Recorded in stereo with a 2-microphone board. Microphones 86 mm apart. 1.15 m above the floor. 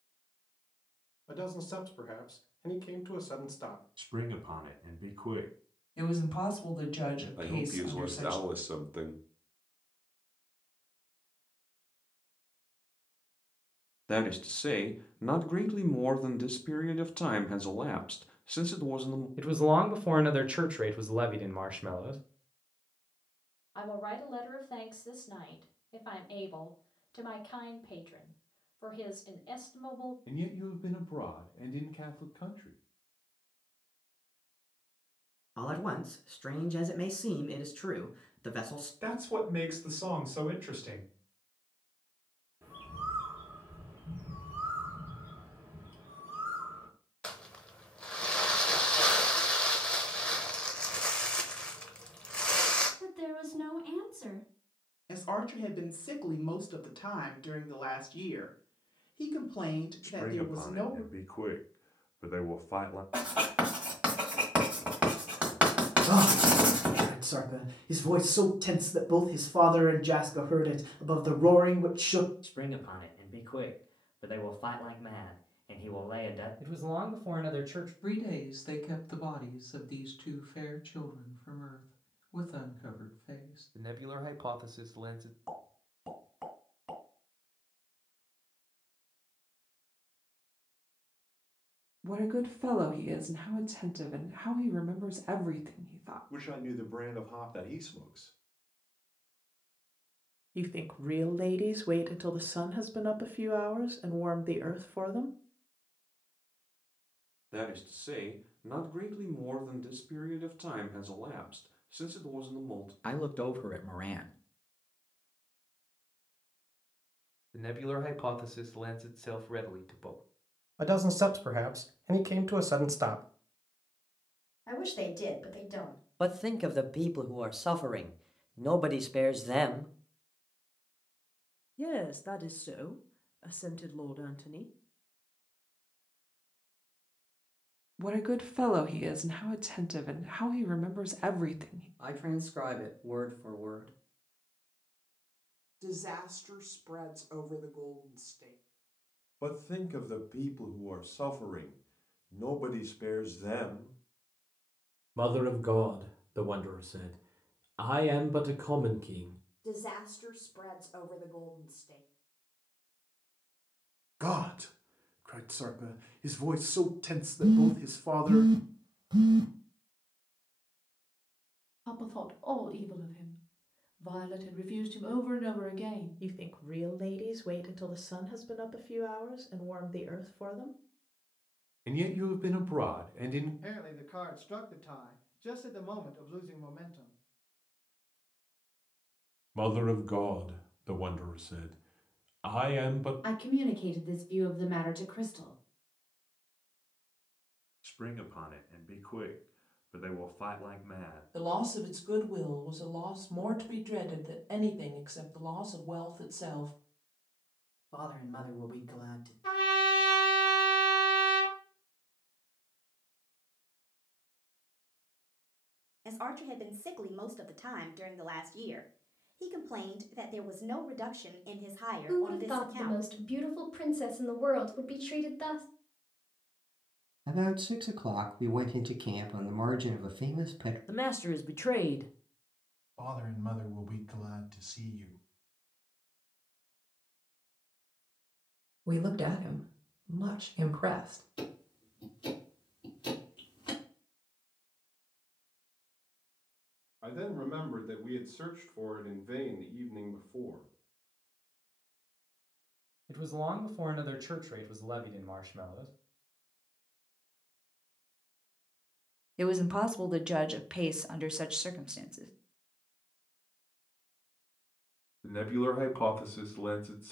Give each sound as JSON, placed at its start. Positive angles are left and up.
{"t": 1.3, "sound": "a man speaking", "side_deg": 45, "distance_m": 1.4}
{"t": 4.0, "sound": "a man speaking", "side_deg": -70, "distance_m": 0.8}
{"t": 6.0, "sound": "a woman speaking", "side_deg": 80, "distance_m": 2.5}
{"t": 7.4, "sound": "a man speaking", "side_deg": -20, "distance_m": 0.8}
{"t": 14.1, "sound": "a man speaking", "side_deg": 15, "distance_m": 0.6}
{"t": 19.4, "sound": "a man speaking", "side_deg": -15, "distance_m": 0.6}
{"t": 23.8, "sound": "a woman speaking", "side_deg": 60, "distance_m": 1.4}
{"t": 30.3, "sound": "a man speaking", "side_deg": 75, "distance_m": 0.6}
{"t": 35.6, "sound": "a man speaking", "side_deg": 15, "distance_m": 1.2}
{"t": 39.0, "sound": "a man speaking", "side_deg": -25, "distance_m": 1.8}
{"t": 42.6, "sound": "a bird", "side_deg": -25, "distance_m": 1.3}
{"t": 47.2, "sound": "crumpling", "side_deg": 10, "distance_m": 0.7}
{"t": 53.0, "sound": "a woman speaking", "side_deg": -15, "distance_m": 2.0}
{"t": 55.1, "sound": "a woman speaking", "side_deg": 65, "distance_m": 1.1}
{"t": 60.0, "sound": "a man speaking", "side_deg": 35, "distance_m": 0.7}
{"t": 63.1, "sound": "writing", "side_deg": -15, "distance_m": 1.5}
{"t": 66.0, "sound": "a man speaking", "side_deg": -55, "distance_m": 1.7}
{"t": 72.4, "sound": "a man speaking", "side_deg": 60, "distance_m": 1.2}
{"t": 76.6, "sound": "a man speaking", "side_deg": -40, "distance_m": 0.8}
{"t": 78.0, "sound": "a woman speaking", "side_deg": 75, "distance_m": 1.9}
{"t": 83.8, "sound": "a man speaking", "side_deg": -55, "distance_m": 0.5}
{"t": 85.5, "sound": "a pop", "side_deg": -10, "distance_m": 2.5}
{"t": 92.0, "sound": "a woman speaking", "side_deg": -25, "distance_m": 0.6}
{"t": 96.3, "sound": "a man speaking", "side_deg": 10, "distance_m": 1.2}
{"t": 100.5, "sound": "a woman speaking", "side_deg": -20, "distance_m": 0.6}
{"t": 107.5, "sound": "a man speaking", "side_deg": -20, "distance_m": 1.1}
{"t": 113.0, "sound": "a man speaking", "side_deg": 15, "distance_m": 0.6}
{"t": 117.5, "sound": "a man speaking", "side_deg": 5, "distance_m": 0.8}
{"t": 120.8, "sound": "a man speaking", "side_deg": -40, "distance_m": 0.6}
{"t": 124.7, "sound": "a woman speaking", "side_deg": 40, "distance_m": 1.8}
{"t": 126.2, "sound": "a man speaking", "side_deg": -5, "distance_m": 0.5}
{"t": 131.8, "sound": "a woman speaking", "side_deg": 20, "distance_m": 0.5}
{"t": 138.0, "sound": "a woman speaking", "side_deg": -10, "distance_m": 0.5}
{"t": 142.0, "sound": "a man speaking", "side_deg": -20, "distance_m": 1.0}
{"t": 145.8, "sound": "a woman speaking", "side_deg": -35, "distance_m": 1.2}
{"t": 149.4, "sound": "a man speaking", "side_deg": 30, "distance_m": 0.9}
{"t": 155.2, "sound": "a man speaking", "side_deg": -30, "distance_m": 0.6}
{"t": 159.6, "sound": "a woman speaking", "side_deg": 50, "distance_m": 0.9}
{"t": 164.2, "sound": "a man speaking", "side_deg": -25, "distance_m": 0.8}
{"t": 167.4, "sound": "a phone buzzing", "side_deg": -60, "distance_m": 0.6}
{"t": 171.9, "sound": "a woman speaking", "side_deg": 10, "distance_m": 1.3}
{"t": 176.2, "sound": "a woman speaking", "side_deg": 0, "distance_m": 0.6}
{"t": 181.9, "sound": "a man speaking", "side_deg": -25, "distance_m": 0.6}
{"t": 183.6, "sound": "a man speaking", "side_deg": 15, "distance_m": 0.9}
{"t": 189.6, "sound": "a man speaking", "side_deg": -10, "distance_m": 0.7}
{"t": 193.2, "sound": "a woman speaking", "side_deg": 80, "distance_m": 1.7}
{"t": 197.8, "sound": "a man speaking", "side_deg": 20, "distance_m": 1.2}
{"t": 201.3, "sound": "a woman speaking", "side_deg": -35, "distance_m": 1.5}
{"t": 207.9, "sound": "a man speaking", "side_deg": 55, "distance_m": 1.4}
{"t": 209.4, "sound": "a trumpet", "side_deg": 60, "distance_m": 2.0}
{"t": 216.1, "sound": "a woman speaking", "side_deg": -30, "distance_m": 0.9}
{"t": 222.1, "sound": "a woman speaking", "side_deg": 10, "distance_m": 1.7}
{"t": 227.3, "sound": "a man speaking", "side_deg": -70, "distance_m": 0.7}
{"t": 230.9, "sound": "a man speaking", "side_deg": 30, "distance_m": 0.6}
{"t": 233.0, "sound": "a man speaking", "side_deg": -10, "distance_m": 2.0}
{"t": 238.9, "sound": "a woman speaking", "side_deg": -50, "distance_m": 0.9}
{"t": 241.4, "sound": "ticking", "side_deg": 70, "distance_m": 1.8}
{"t": 247.0, "sound": "a man speaking", "side_deg": -20, "distance_m": 1.5}
{"t": 253.1, "sound": "a man speaking", "side_deg": -45, "distance_m": 0.9}
{"t": 259.4, "sound": "a woman speaking", "side_deg": -10, "distance_m": 0.5}
{"t": 265.2, "sound": "a man speaking", "side_deg": 25, "distance_m": 1.3}